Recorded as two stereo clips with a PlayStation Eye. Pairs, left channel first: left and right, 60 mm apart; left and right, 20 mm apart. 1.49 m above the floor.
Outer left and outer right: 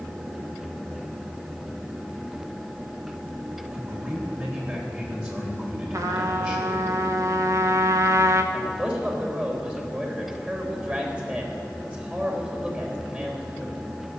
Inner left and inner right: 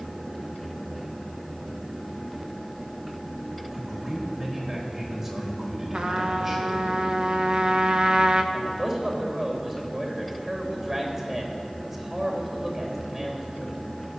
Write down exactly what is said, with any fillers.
Many bank payments are included in the donation. And the close-up of Monroe was embroidered a terrible dragon's head. It's horrible to look at as the man was killed.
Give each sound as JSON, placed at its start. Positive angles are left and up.
{"t": 3.7, "sound": "a man speaking", "side_deg": -25, "distance_m": 3.0}
{"t": 5.9, "sound": "a trumpet", "side_deg": -60, "distance_m": 1.1}
{"t": 8.5, "sound": "a man speaking", "side_deg": -25, "distance_m": 3.0}